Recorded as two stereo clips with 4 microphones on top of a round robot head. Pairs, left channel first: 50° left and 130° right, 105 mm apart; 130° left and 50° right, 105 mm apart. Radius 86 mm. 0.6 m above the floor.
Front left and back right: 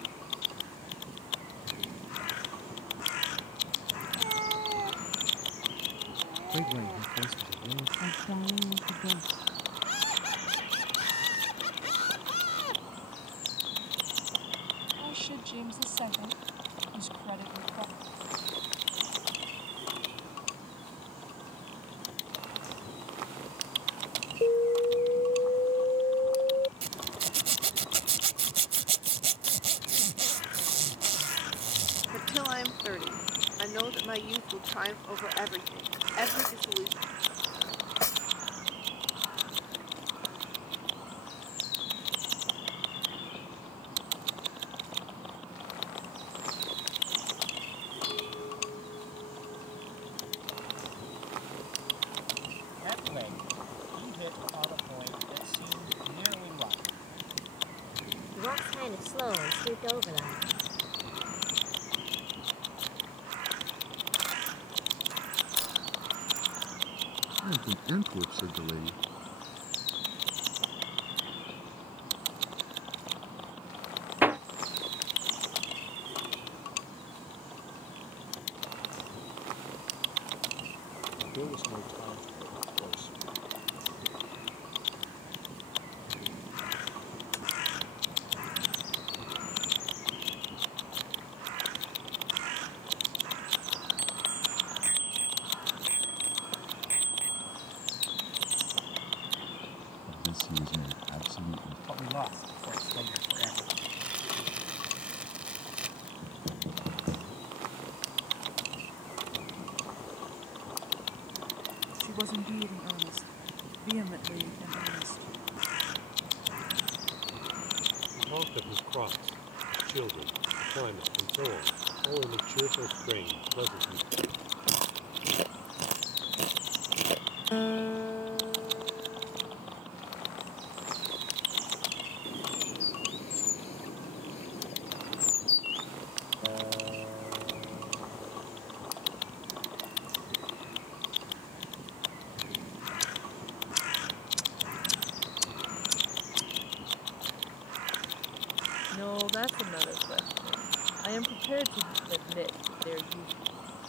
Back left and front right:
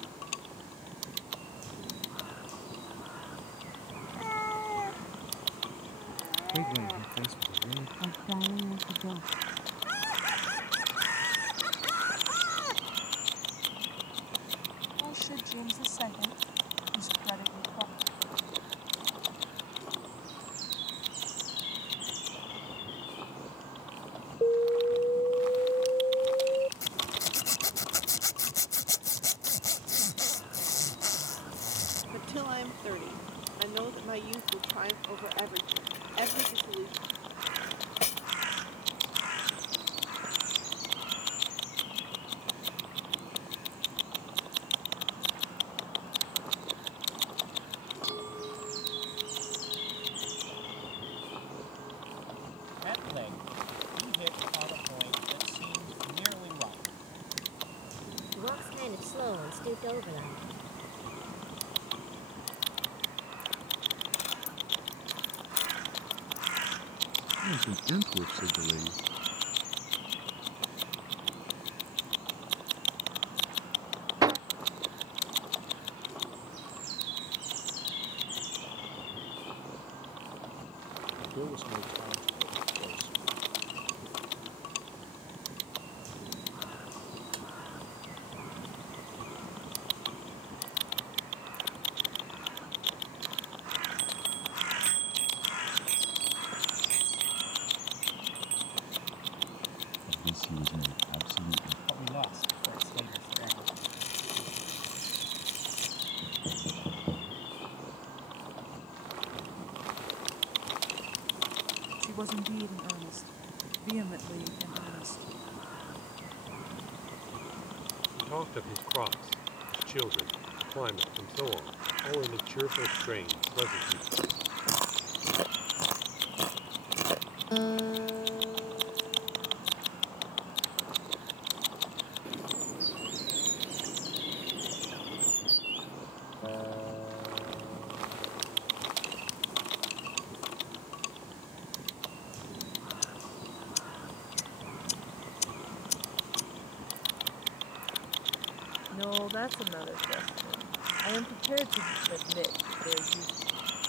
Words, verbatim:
Wait, wait, my face was red. I'm swallowing with the dust. How should James the Second is credit with God? Until I am thirty, I know that my youth will triumph over everything, every disillusion. At length, he hit upon a point that seemed nearly right. Walk kind of slow and sweep over them. There's an Antwerp, said the lady. There was no time to go close. This he was made absolutely probably lost before it's still forever. She was indeed in earnest, vehemently in earnest. He talked of his crops, his children, his climate, and so on, all in a cheerful strain, pleasantly. No, that's another question. I am prepared to admit that they're useful.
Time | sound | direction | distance
4.1 | a cat meowing | 160° right | ?
6.5 | a man speaking | 100° left | ?
8.0 | a woman speaking | 65° left | ?
9.8 | laughter | 65° left | ?
15.0 | a woman speaking | 170° right | ?
24.4 | an alarm | 75° left | ?
26.8 | a zipper | 170° right | ?
32.1 | a woman speaking | 40° right | ?
35.9 | cutlery clinking | 110° left | ?
48.0 | a bell | 15° left | ?
52.8 | a man speaking | 85° right | ?
56.2 | a crack | 40° left | ?
58.4 | a woman speaking | 45° right | ?
64.1 | a dropped coin | 140° left | ?
67.4 | a man speaking | 80° right | ?
74.2 | hammering | 70° right | ?
81.3 | a man speaking | straight ahead | ?
87.3 | tapping | 15° right | ?
94.0 | a bicycle bell | 60° right | ?
100.1 | a man speaking | 95° left | ?
101.9 | a man speaking | 120° left | ?
103.8 | crumpling | 150° left | ?
106.2 | knocking | 135° right | ?
112.0 | a woman speaking | 90° right | ?
118.2 | a man speaking | 150° right | ?
124.1 | chewing | 115° right | ?
127.5 | a guitar | 110° left | ?
132.2 | a bird | 25° left | ?
136.4 | a guitar | 175° right | ?
143.0 | ticking | 145° left | ?
148.9 | a woman speaking | 100° left | ?